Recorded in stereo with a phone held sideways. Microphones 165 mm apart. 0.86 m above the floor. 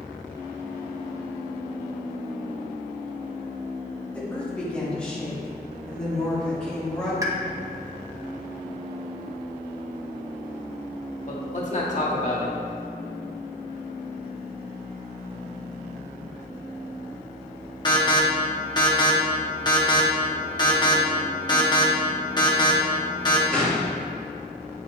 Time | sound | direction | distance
4.1 | a woman speaking | 10° left (ahead or behind) | 1.6 m
7.2 | a pop | 20° right (ahead or behind) | 0.8 m
11.3 | a man speaking | 45° left (ahead or behind) | 1.4 m
17.9 | an alarm | 25° left (ahead or behind) | 1.0 m
23.5 | a gunshot | 5° left (ahead or behind) | 1.7 m